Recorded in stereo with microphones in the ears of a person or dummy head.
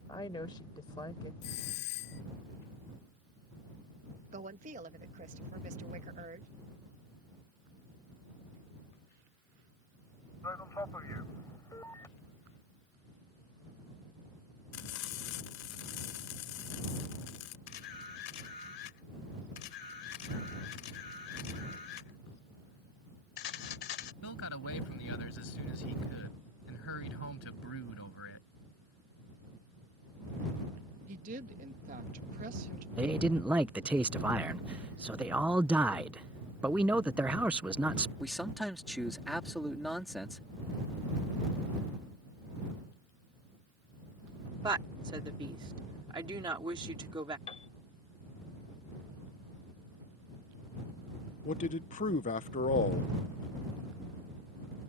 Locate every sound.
0.1 s a woman speaking: 20° left (ahead or behind)
1.4 s a doorbell: 80° left
4.3 s a woman speaking: 35° right (ahead or behind)
10.4 s a man speaking: 15° left (ahead or behind)
14.7 s frying: 70° left (ahead or behind)
17.7 s a camera shutter: 55° left (ahead or behind)
24.2 s a man speaking: 75° left (ahead or behind)
31.1 s a woman speaking: 35° right (ahead or behind)
33.0 s a man speaking: 10° right (ahead or behind)
38.2 s a man speaking: 5° left (ahead or behind)
44.6 s a woman speaking: 20° right (ahead or behind)
47.5 s a piano: 30° left (ahead or behind)
51.5 s a man speaking: 35° left (ahead or behind)